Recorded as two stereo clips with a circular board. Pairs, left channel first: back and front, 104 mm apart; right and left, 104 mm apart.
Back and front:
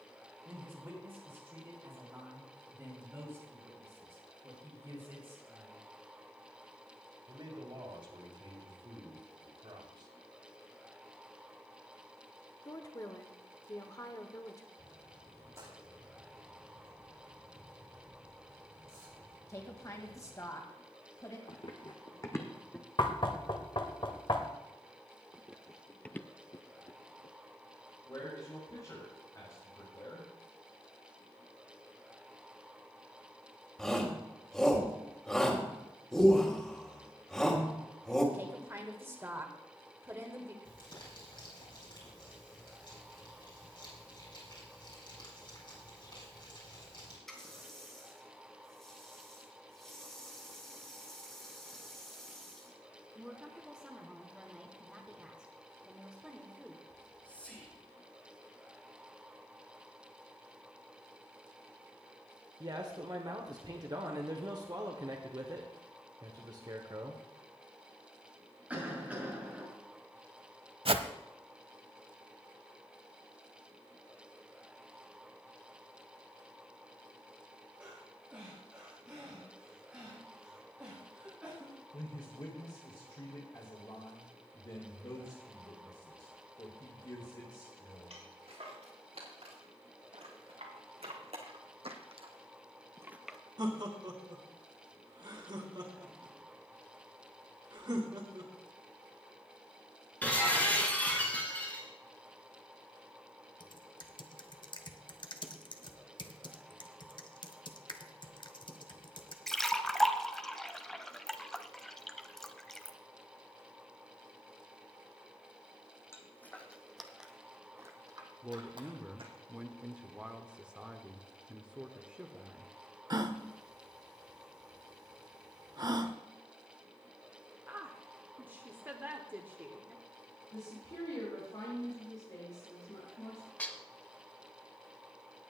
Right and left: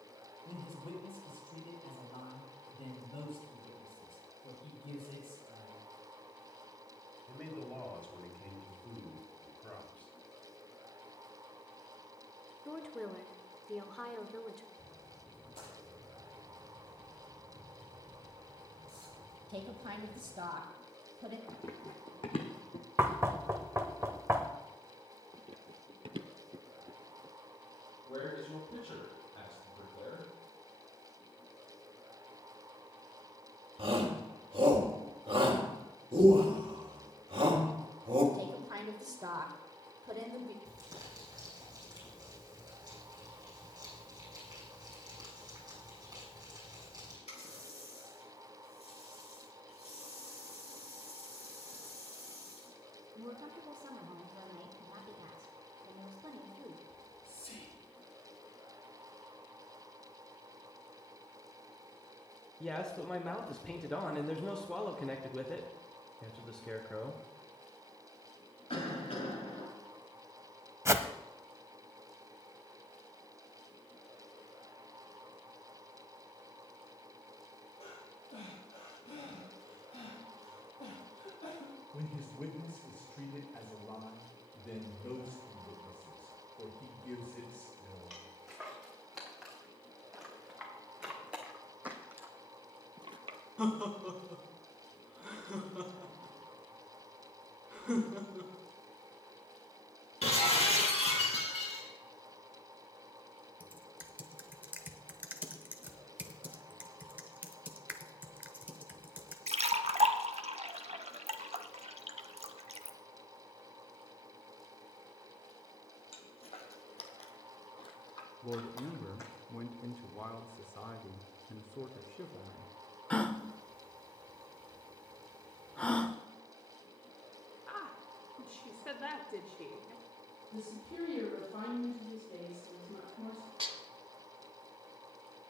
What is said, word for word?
And his witness is treated as a lie than most witnesses. But he gives its... Uh, he made the laws when it came to food and crops. George Willard, the Ohio villager. Take a pint of the stock, put it... Where is your pitcher? Asked the bricklayer. Take a pint of the stock, put in the... More comfortable summer home for a night could not be asked, and there was plenty of food. Yes, but my mouth is painted on, and there's no swallow connected with it, answered the Scarecrow. When his witness is treated as a lie, then those he witnesses, for he gives its will. Lord Amber went into wild society in a sort of chivalry. Ah, she said that, did she? The superior refinement of his face was much more...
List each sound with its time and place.
0.5 s a man speaking: 65° right, 5.5 m
7.3 s a man speaking: 20° right, 2.5 m
12.7 s a woman speaking: 175° right, 1.1 m
14.8 s a splash: 60° right, 6.5 m
19.5 s a woman speaking: 125° left, 2 m
21.5 s running footsteps: 155° right, 1.7 m; by 22.9 s 100° right, 1.6 m
23.0 s knocking: 150° left, 1.0 m
25.3 s running footsteps: 75° left, 0.9 m; by 27.4 s 170° left, 0.9 m
28.1 s a man speaking: 130° right, 5 m
33.8 s a shout: 95° left, 2.5 m
38.3 s a woman speaking: 55° left, 1.5 m
40.6 s crumpling: 140° left, 5 m
47.3 s a running tap: 95° right, 3 m
53.1 s a woman speaking: 80° left, 1.2 m
56.9 s whispering: 105° right, 5 m
62.6 s a man speaking: 15° right, 1.0 m
68.7 s a cough: 75° right, 6.5 m
70.8 s a whoosh: 25° left, 0.7 m
77.8 s breathing: 75° right, 5.5 m
81.9 s a man speaking: 155° right, 1.7 m
88.1 s footsteps: straight ahead, 5 m; by 93.4 s 100° left, 0.6 m
93.6 s laughter: 15° left, 1.6 m
100.2 s breaking glass: 105° right, 3 m
103.6 s typing on a keyboard: 160° left, 0.9 m
109.5 s a splash: 95° left, 0.6 m
116.1 s footsteps: 115° right, 1.5 m; by 119.4 s 25° right, 1.7 m
118.4 s a man speaking: 60° right, 0.7 m
123.1 s a gasp: 20° right, 0.7 m
127.7 s a woman speaking: 35° right, 0.9 m
130.5 s a woman speaking: 135° right, 5 m
133.6 s dishes clattering: 110° left, 0.9 m